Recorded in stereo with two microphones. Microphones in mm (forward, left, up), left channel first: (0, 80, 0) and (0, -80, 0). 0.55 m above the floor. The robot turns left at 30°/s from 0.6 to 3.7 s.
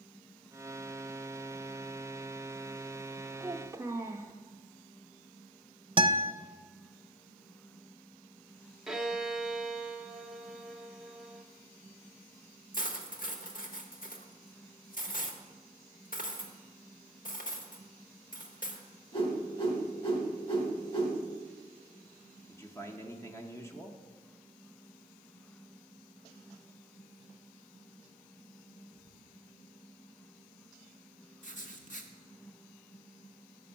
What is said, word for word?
Find anything unusual?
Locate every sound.
3.4 s a child speaking: 10° right (ahead or behind), 0.7 m; by 4.3 s 20° right (ahead or behind), 0.7 m
6.0 s a guitar: 35° right (ahead or behind), 0.5 m
8.9 s a violin: 5° right (ahead or behind), 0.7 m
12.7 s cutlery clinking: 65° left (ahead or behind), 1.0 m
19.1 s a whoosh: 35° left (ahead or behind), 1.7 m
22.5 s a man speaking: 20° left (ahead or behind), 0.7 m
28.9 s whispering: 20° left (ahead or behind), 3.5 m
31.4 s writing: 55° left (ahead or behind), 1.0 m